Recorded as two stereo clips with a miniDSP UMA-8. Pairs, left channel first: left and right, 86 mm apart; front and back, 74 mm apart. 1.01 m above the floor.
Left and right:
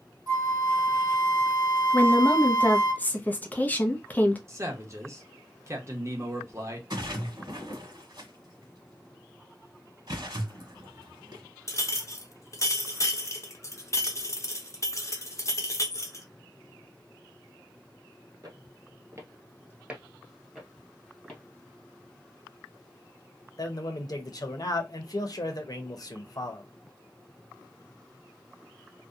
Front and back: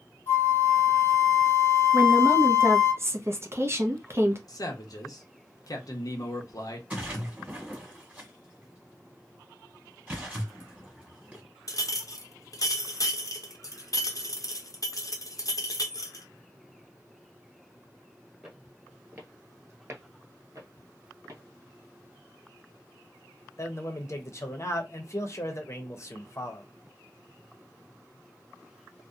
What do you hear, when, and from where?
0.3 s a flute: 50° right, 1.3 m
1.9 s a woman speaking: 150° left, 0.6 m
4.5 s a man speaking: 35° right, 0.8 m
6.9 s a splash: 110° right, 1.4 m
11.7 s a clink: 35° left, 0.5 m
18.4 s footsteps: 95° right, 1.5 m; by 21.4 s 155° left, 1.6 m
23.6 s a man speaking: 45° left, 0.7 m